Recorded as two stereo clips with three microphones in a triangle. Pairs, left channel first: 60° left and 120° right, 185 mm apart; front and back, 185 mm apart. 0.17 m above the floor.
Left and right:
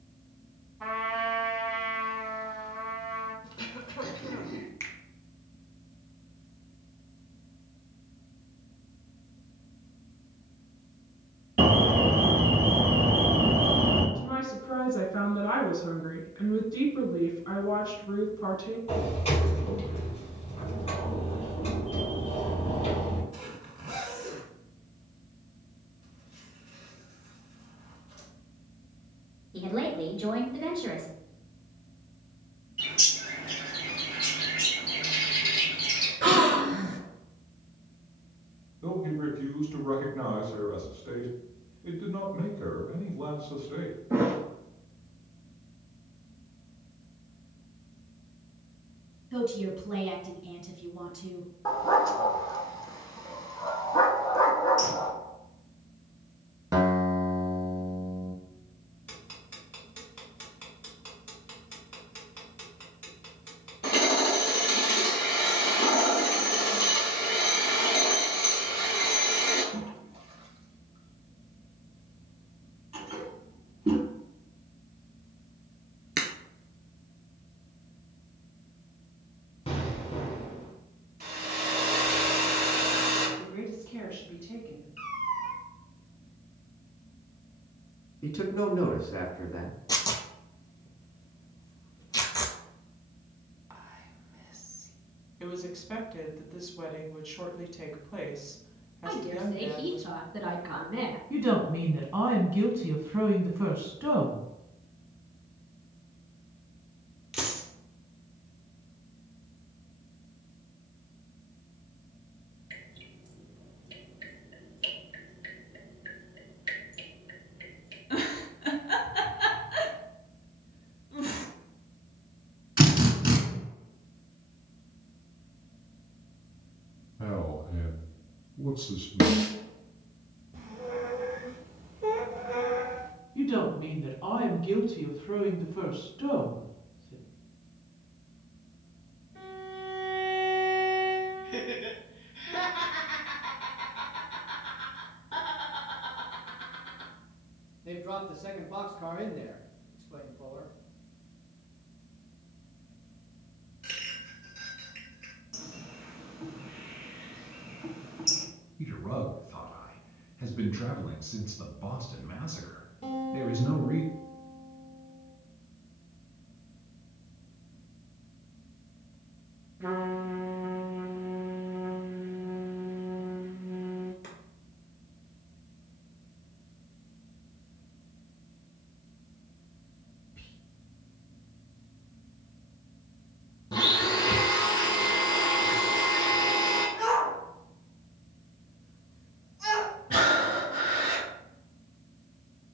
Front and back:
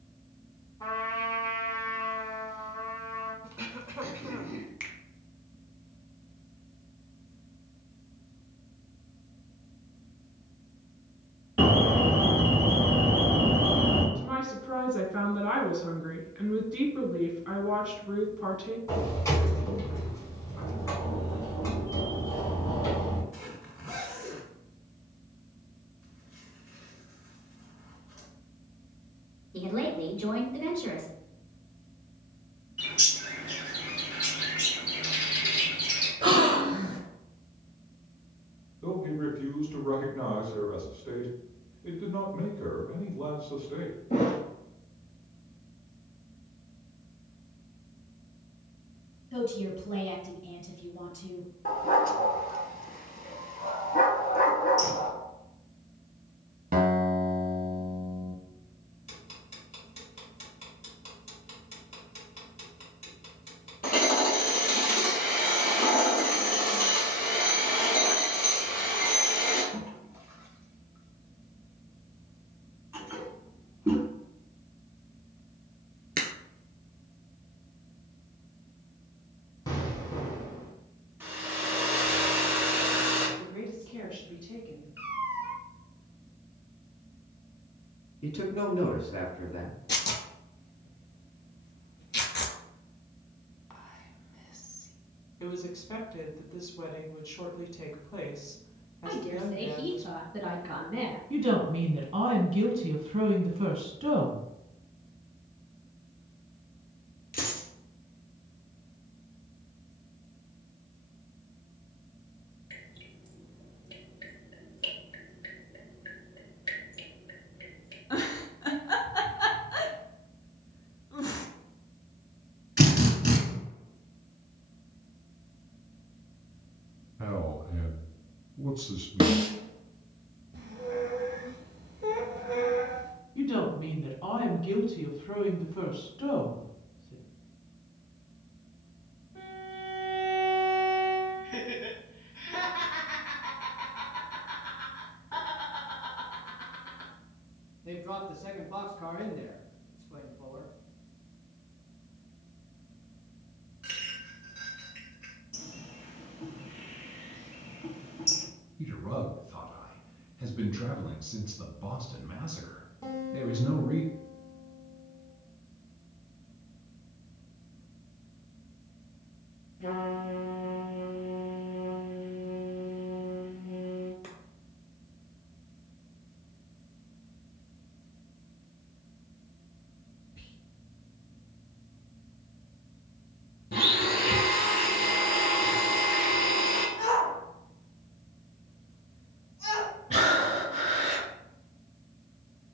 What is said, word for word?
To my surprise, I found that I was hungry, and with deep relief I watched Ruth partake. He had lately joined the Venturers. Though he refused to recognize her as a state, it did not make her any less a state. Go to your play-acting aunt if you want to. The greatest care should be taken. He took no notice after that. It was expected that this wedding would shortly take place. I dare say he was... thought that I'd gone mad. You don't mean that I'm guilty of throwing the first stone? Hal, and what's this mean? You don't mean that I'm guilty of throwing the first stone? They've dropped the second boxcar in there, explained Fuller. Peter Rugg, thought I, has been traveling since the Boston Massacre. There is no re-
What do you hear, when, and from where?
0.8 s a trumpet: 30° right, 1.0 m
3.4 s throat clearing: 110° left, 0.6 m
4.8 s a finger snap: 105° left, 1.1 m
11.6 s an alarm: 105° right, 1.5 m
14.2 s a woman speaking: 95° left, 1.4 m
18.9 s a sliding door: 60° left, 1.1 m
23.3 s a zipper: 90° right, 1.8 m
29.5 s a woman speaking: 75° right, 1.8 m
32.8 s a bird: 100° right, 1.9 m
36.2 s a gasp: 120° right, 0.6 m
38.8 s a man speaking: 110° right, 1.6 m
44.1 s a thud: 45° right, 0.9 m
49.3 s a woman speaking: 35° right, 1.7 m
51.6 s a dog barking: 5° right, 0.6 m
54.8 s a bird: 120° right, 1.7 m
56.7 s a guitar: straight behind, 0.8 m
59.1 s ticking: 15° right, 1.9 m
63.8 s hammering: 40° left, 1.4 m
69.7 s a toilet flushing: 115° right, 0.9 m
76.2 s a crack: 145° right, 0.5 m
79.7 s an explosion: 50° left, 1.2 m
81.2 s a hair dryer: 105° right, 0.9 m
83.4 s a woman speaking: 5° right, 1.3 m
85.0 s a cat meowing: 100° left, 0.7 m
88.2 s a man speaking: straight ahead, 1.3 m
89.9 s tearing paper: 10° right, 0.6 m
93.7 s whispering: 75° right, 1.1 m
95.4 s a woman speaking: 25° right, 1.0 m
99.0 s a woman speaking: 145° right, 1.3 m
101.3 s a woman speaking: 175° left, 1.1 m
107.3 s a dropped coin: 30° right, 1.1 m
112.7 s dripping: 60° right, 1.6 m
118.1 s a giggle: 70° left, 0.6 m
122.8 s a drill: 170° right, 1.3 m
127.2 s a man speaking: 90° left, 1.1 m
129.2 s a snare drum: 125° right, 0.6 m
130.5 s a squeak: 160° right, 0.8 m
133.3 s a woman speaking: 30° left, 1.2 m
139.3 s a violin: 50° left, 2 m
141.4 s laughter: 60° left, 1.6 m
147.8 s a man speaking: 125° right, 1.2 m
153.8 s a clink: 100° right, 1.4 m
155.5 s a bird: 35° right, 1.0 m
158.8 s a man speaking: 115° left, 1.4 m
163.0 s a guitar: 60° left, 0.8 m
169.8 s a trumpet: 40° right, 0.5 m
174.2 s chopping: 55° left, 1.0 m
180.3 s whispering: 130° left, 1.1 m
183.7 s a blender: 5° right, 0.7 m
187.0 s a shout: 30° right, 1.7 m
190.1 s breathing: 145° right, 1.2 m